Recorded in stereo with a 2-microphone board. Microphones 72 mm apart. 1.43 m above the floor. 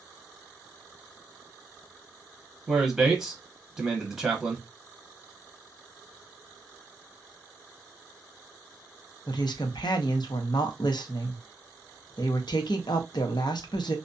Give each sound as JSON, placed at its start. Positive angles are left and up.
{"t": 2.7, "sound": "a man speaking", "side_deg": -10, "distance_m": 0.9}
{"t": 9.3, "sound": "a woman speaking", "side_deg": 80, "distance_m": 0.6}